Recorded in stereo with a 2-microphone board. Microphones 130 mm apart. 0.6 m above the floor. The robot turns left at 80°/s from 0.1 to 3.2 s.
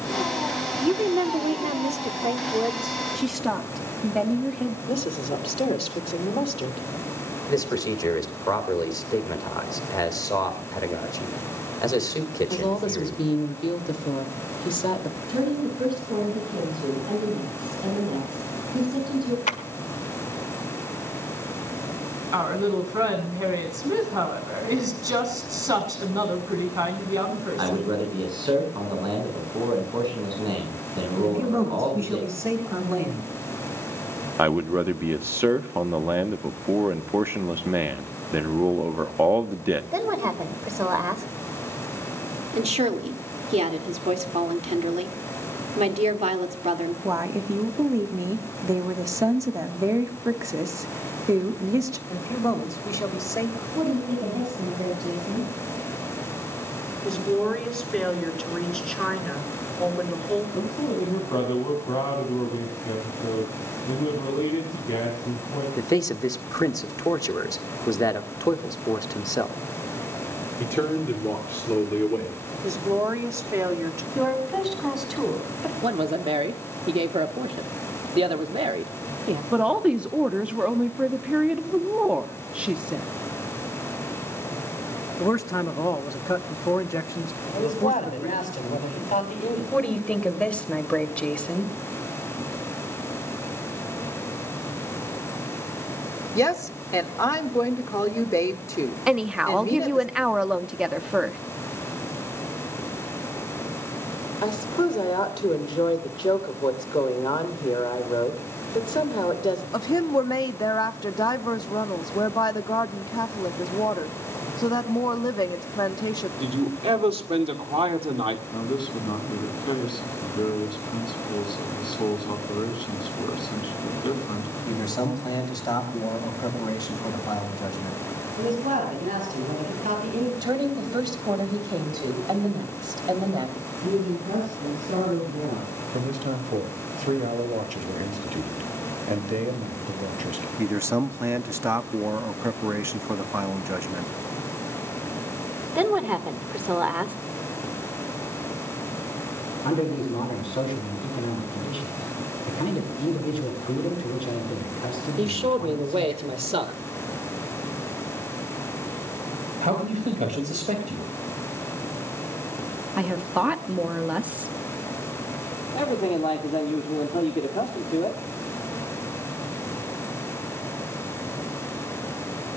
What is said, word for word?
You remember waiting on Mister Frank Woods? She stopped, bending her head. Missus is upstairs fixing the mustard. This procedure is properly stigmatized as soft pedagogy. As a soup kitchen... As all this was being revealed to Philip, he sat... Turning the first form he came to, and the next, and the next, he slipped into... Our little friend, Harriet Smith, however, is just such another pretty kind of young person. I would rather be a serf on the land of a poor and portionless man than rule over all we shall be safe on land. I would rather be a serf on the land of a poor and portionless man than rule over all the dead. Then what happened? Priscilla asked. And surely, he added, his voice falling tenderly, my dear Violet's brother. Why, if you will believe me, they were the sons of that very Phrixus who, in his turn, in a few moments, we shall be safe. What do you think of this, Senator Jason? His glorious failure to reach China opened the whole... Priscilla and her brother were proud of Organ Smith, who was related to Gaston Point. The face of this prince of torturers was that of Teufelsborst himself. He turned and walked slowly away. His glorious failure to... Your first-class tool. One was unmarried. He gave her a portion. The other was married. Yeah, but all these orders were only for the period of the war, she said. The worst time of all was a cut and four injections. I was glad of it and asked him whether he thought the idiot. What do you think of this, my brave Jason? Yes, and I'm going to call you Babe, too. Anyhow, and I'll give you an hour alone together first. I suppose I ought to enjoy the joke of what's going on here, I wrote, but somehow it doesn't. Of him were made thereafter divers runnels, whereby the garden Catholic is watered, so that more living its plantation. Did you ever spend a quieter night? Now, this would not be the case. The various principles of the soul's operations were essentially different. Either some plan to stop war or preparation for the final judgment. I was glad and asked him whether he thought the idiot. Turning the first corner he came to, and the next, and the next. Moving past the start of war. From this time forth, three-hour watches were instituted, and day and night the watchers kept. Either some plan to stop war or preparation for the final judgment. Then what happened? Priscilla asked. Under these modern social and economic conditions, the kind of individual freedom to which I have been accustomed... He showed me the way to my son. How can you think I should suspect you? I have thought, more or less. Everything in life is unusual until you get accustomed to it.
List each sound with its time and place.
0.8 s a woman speaking: 10° right, 1.1 m; by 3.0 s 175° left, 1.1 m
3.1 s a woman speaking: centre (ahead or behind), 1.1 m
4.9 s a woman speaking: 45° left (ahead or behind), 2 m
7.5 s a man speaking: 30° left (ahead or behind), 2.5 m
12.5 s a woman speaking: 40° left (ahead or behind), 2 m
15.3 s a woman speaking: 35° right (ahead or behind), 7.5 m
19.5 s a clap: 70° left (ahead or behind), 1.7 m
22.3 s a woman speaking: 25° right (ahead or behind), 7 m
27.6 s a man speaking: 35° right (ahead or behind), 7.5 m
31.2 s a man speaking: 20° right (ahead or behind), 6.5 m
34.4 s a man speaking: 20° right (ahead or behind), 0.8 m
39.9 s a woman speaking: 20° right (ahead or behind), 2.5 m
42.5 s a woman speaking: 55° right (ahead or behind), 1.8 m
47.0 s a woman speaking: 25° right (ahead or behind), 1.1 m
52.1 s a man speaking: 25° left (ahead or behind), 2.5 m
53.8 s a woman speaking: 30° right (ahead or behind), 5.5 m
57.0 s a woman speaking: 5° left (ahead or behind), 6.5 m
60.5 s a man speaking: 30° left (ahead or behind), 6 m
65.8 s a man speaking: 25° left (ahead or behind), 1.2 m
70.6 s a man speaking: 20° left (ahead or behind), 2 m
72.6 s a woman speaking: 25° right (ahead or behind), 1.4 m
74.2 s a woman speaking: 5° right (ahead or behind), 5.5 m
75.8 s a woman speaking: 45° right (ahead or behind), 1.0 m
79.5 s a woman speaking: 10° right (ahead or behind), 0.8 m
85.2 s a man speaking: 25° left (ahead or behind), 0.8 m
87.5 s a man speaking: 80° left, 5 m
89.7 s a woman speaking: 10° left (ahead or behind), 2.5 m
96.3 s a woman speaking: 25° left (ahead or behind), 1.5 m
99.1 s a woman speaking: 5° right (ahead or behind), 0.7 m
104.4 s a woman speaking: 35° left (ahead or behind), 2.5 m
109.7 s a woman speaking: 30° left (ahead or behind), 0.9 m
116.4 s a man speaking: 45° right (ahead or behind), 1.8 m
118.5 s a man speaking: 40° left (ahead or behind), 4 m
124.7 s a man speaking: 30° left (ahead or behind), 4 m
128.4 s a man speaking: 80° right, 7 m
130.4 s a woman speaking: 35° right (ahead or behind), 3 m
133.8 s a man speaking: 80° right, 9.5 m
135.9 s a man speaking: 75° right (ahead or behind), 2 m
140.6 s a man speaking: 20° right (ahead or behind), 0.6 m
145.8 s a woman speaking: 15° right (ahead or behind), 1.6 m
149.6 s a man speaking: 40° left (ahead or behind), 9.5 m
155.2 s a man speaking: 50° right (ahead or behind), 1.5 m
159.6 s a man speaking: 70° right (ahead or behind), 3.5 m
163.0 s a woman speaking: 10° right (ahead or behind), 1.0 m
165.7 s a man speaking: 50° left (ahead or behind), 1.7 m